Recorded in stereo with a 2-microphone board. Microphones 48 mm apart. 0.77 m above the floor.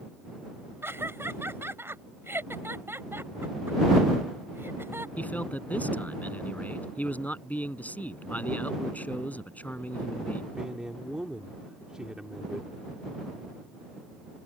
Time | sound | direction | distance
0.8 | laughter | 60° right (ahead or behind) | ?
5.2 | a man speaking | 30° left (ahead or behind) | ?
10.5 | a man speaking | 15° right (ahead or behind) | ?